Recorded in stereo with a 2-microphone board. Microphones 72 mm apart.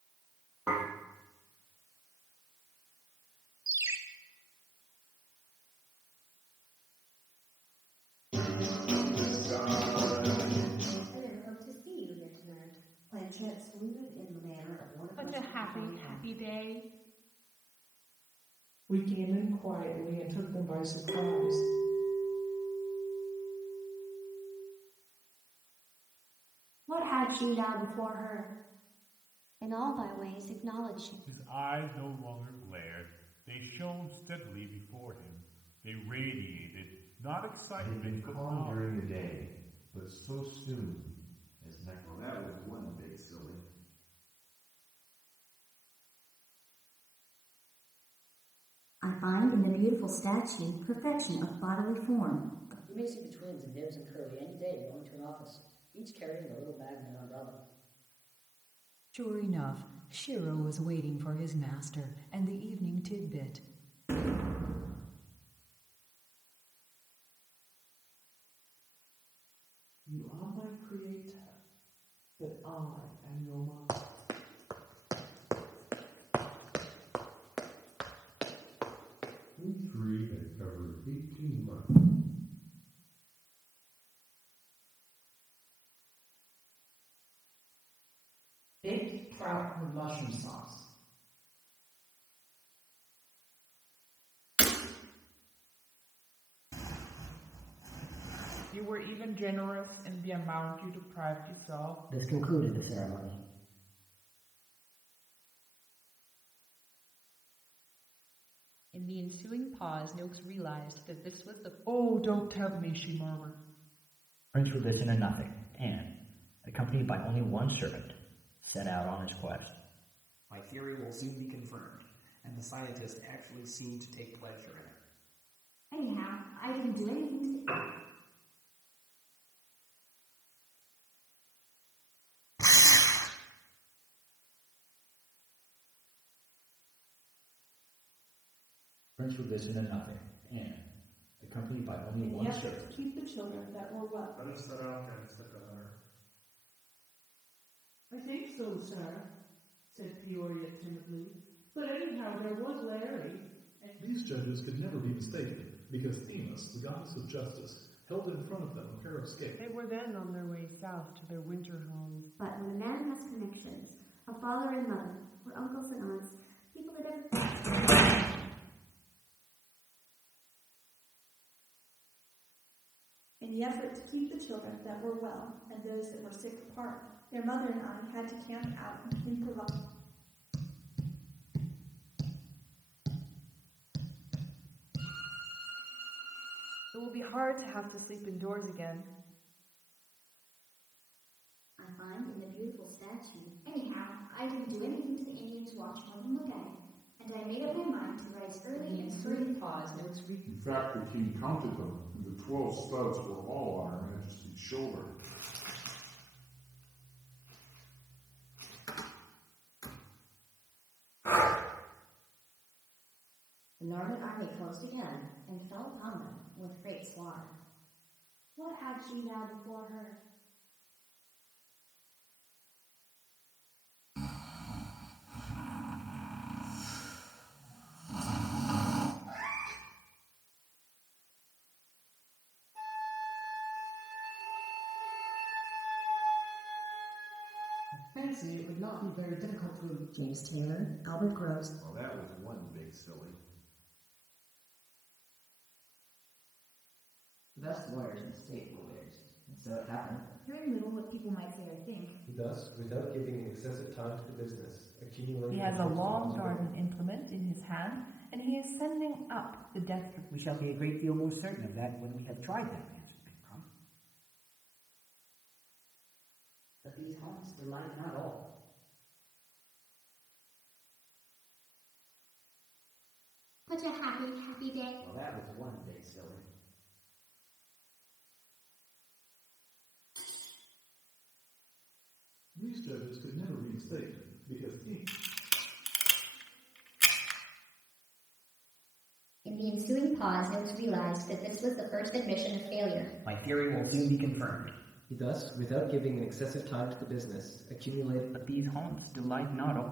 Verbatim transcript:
Planchette saluted in the manner of one of Such a happy, happy day. We came in quietly and took them by surprise. What had she now before her? In all thy ways acknowledge him. His eyes no longer glared. They shone steadily before him. They radiated, not excitement, but been calm during the day, but so soon as night. Well, that was one big silly. I find in the beautiful statue perfection of bodily form. You may see the twins in Dibbs and Curly any day going to an office, each carrying a little bag and an umbrella. Sure enough, Shiro was waiting for his master and the evening tidbit. You are my creator, but I am your master. We three had covered eighteen months. Baked trout with mushroom sauce. You were even generous in the amount you deprived yourself. This concluded the ceremony. In the ensuing pause, Noakes realized that this was the... Oh, don't tell me, she murmured. Prince would listen to nothing, and, accompanied by only one servant, set out on his quest. My theory will soon be confirmed, and the scientist actually seemed to take pleasure in it. Anyhow, I didn't do anything to... Prince would listen to nothing, and, accompanied by only one yes, servant... Yes, keep the children that were well. I think so, sir, said Peoria timidly. But anyhow, there was Larry. And these judges could never be mistaken, because Themis, the goddess of justice, held in front of them a pair of skates. They were then on their way south to their winter home. But when a man has connections, a father and mother, or uncles and aunts, people that ever... In the effort to keep the children that were well and those that were sick apart, their mother and I had to camp out and improvise. It will be hard to have to sleep indoors again. I find in the beautiful statue. Anyhow, I didn't do anything to the Indians watch more than look at it, and I made up my mind to rise early and early pause. In fact, the king counted them, and the twelve studs were all on Her Majesty's shoulder. The Norman army closed again and fell upon them with great slaughter. What had she now before her? Fancy it would not be very difficult to... James Taylor, Albert Gross. Well, that was one big silly. The best lawyers in the state were lawyers, and so it happened. Hearing little what people might say or think. Thus, without giving excessive time to the business, accumulating... He has a long garden implement in his hand, and he is sending up the death... We shall be a great deal more certain of that when we have tried that, answered Pickcom. But these homes delight not all. Such a happy, happy day. Well, that was one day, silly. These judges could never be mistaken, because he... In the ensuing pause, Noakes realized that this was the first admission of failure. My theory will soon be confirmed. He thus, without giving an excessive time to the business, accumulated... But these haunts delight not all.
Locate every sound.
0.7 s dishes clattering: 20° right (ahead or behind), 6 m
3.7 s a ringtone: 40° right (ahead or behind), 0.8 m
8.3 s a guitar: 15° right (ahead or behind), 3.5 m
11.1 s a woman speaking: 55° right (ahead or behind), 5.5 m
13.1 s a woman speaking: 30° right (ahead or behind), 7 m
15.2 s a woman speaking: 20° left (ahead or behind), 1.2 m
18.9 s a woman speaking: 25° right (ahead or behind), 6.5 m
21.1 s a clink: 45° right (ahead or behind), 3 m
26.9 s a woman speaking: 25° right (ahead or behind), 2.5 m
29.6 s a woman speaking: 10° right (ahead or behind), 1.5 m
31.3 s a man speaking: 30° right (ahead or behind), 1.1 m
37.8 s a man speaking: 10° right (ahead or behind), 6 m
42.0 s a man speaking: 45° left (ahead or behind), 3 m
49.0 s a woman speaking: 40° left (ahead or behind), 2 m
52.9 s a man speaking: 5° right (ahead or behind), 4 m
59.1 s a woman speaking: 5° left (ahead or behind), 1.0 m
64.1 s an explosion: 35° right (ahead or behind), 2.0 m
70.1 s a woman speaking: 40° right (ahead or behind), 6 m
73.9 s running footsteps: 80° right, 1.4 m; by 79.3 s 20° left (ahead or behind), 2.5 m
79.6 s a man speaking: 35° right (ahead or behind), 4.5 m
81.9 s a thud: centre (ahead or behind), 1.8 m
88.8 s a woman speaking: 15° right (ahead or behind), 6.5 m
94.6 s breaking glass: 20° right (ahead or behind), 2.5 m
96.7 s tearing paper: 50° left (ahead or behind), 3.5 m
98.7 s a woman speaking: 20° right (ahead or behind), 1.1 m
102.1 s a man speaking: 25° left (ahead or behind), 2 m
108.9 s a woman speaking: 15° right (ahead or behind), 1.0 m
111.9 s a woman speaking: 15° left (ahead or behind), 1.1 m
114.5 s a man speaking: 20° left (ahead or behind), 1.2 m
120.5 s a man speaking: 50° right (ahead or behind), 2 m
125.9 s a woman speaking: 25° left (ahead or behind), 2.5 m
127.7 s a piano: 35° right (ahead or behind), 4 m
132.6 s a drill: 55° left (ahead or behind), 0.7 m
139.2 s a man speaking: 70° right (ahead or behind), 3.5 m
142.2 s a woman speaking: 30° right (ahead or behind), 6.5 m
144.4 s a man speaking: 35° left (ahead or behind), 3 m
148.1 s a woman speaking: 50° right (ahead or behind), 4 m
154.0 s a man speaking: 65° right (ahead or behind), 4 m
159.6 s a woman speaking: 20° right (ahead or behind), 1.0 m
162.4 s a woman speaking: 25° right (ahead or behind), 3 m
167.3 s a rattle: 35° left (ahead or behind), 2.5 m
173.4 s a woman speaking: 40° right (ahead or behind), 4.5 m
178.6 s tapping: 70° right (ahead or behind), 1.8 m
185.0 s a violin: 35° right (ahead or behind), 7 m
186.9 s a woman speaking: 20° right (ahead or behind), 0.9 m
191.8 s a woman speaking: 65° right (ahead or behind), 3.5 m
193.7 s a woman speaking: 65° right (ahead or behind), 4 m
198.7 s a woman speaking: 55° right (ahead or behind), 4.5 m
200.5 s a man speaking: 50° right (ahead or behind), 4 m
205.2 s crumpling: 20° right (ahead or behind), 3 m
208.9 s a cupboard door: 55° left (ahead or behind), 1.4 m
211.2 s breathing: 35° left (ahead or behind), 2 m
213.8 s a woman speaking: 45° right (ahead or behind), 5 m
218.6 s a woman speaking: 60° right (ahead or behind), 4.5 m
224.2 s snoring: 5° left (ahead or behind), 0.9 m
229.3 s a cat meowing: 10° right (ahead or behind), 5.5 m
232.8 s a flute: 10° right (ahead or behind), 5 m
237.9 s a man speaking: 65° right (ahead or behind), 2.5 m
240.1 s a woman speaking: 60° left (ahead or behind), 3 m
241.8 s a man speaking: 55° right (ahead or behind), 3 m
247.6 s a man speaking: 10° right (ahead or behind), 3 m
250.5 s a woman speaking: 30° left (ahead or behind), 3 m
252.3 s a man speaking: centre (ahead or behind), 4.5 m
255.5 s a woman speaking: 30° right (ahead or behind), 1.4 m
260.3 s a man speaking: 35° right (ahead or behind), 1.4 m
266.8 s a man speaking: 55° right (ahead or behind), 6 m
273.7 s a woman speaking: 65° right (ahead or behind), 3 m
275.0 s a man speaking: 50° right (ahead or behind), 6.5 m
280.1 s cutlery clinking: 65° left (ahead or behind), 1.8 m
282.6 s a man speaking: 50° right (ahead or behind), 4 m
285.1 s a camera shutter: 5° right (ahead or behind), 1.3 m
289.4 s a woman speaking: 15° right (ahead or behind), 4 m
293.2 s a man speaking: 25° right (ahead or behind), 1.4 m
295.1 s a man speaking: 5° right (ahead or behind), 3 m
298.3 s a man speaking: 20° left (ahead or behind), 1.1 m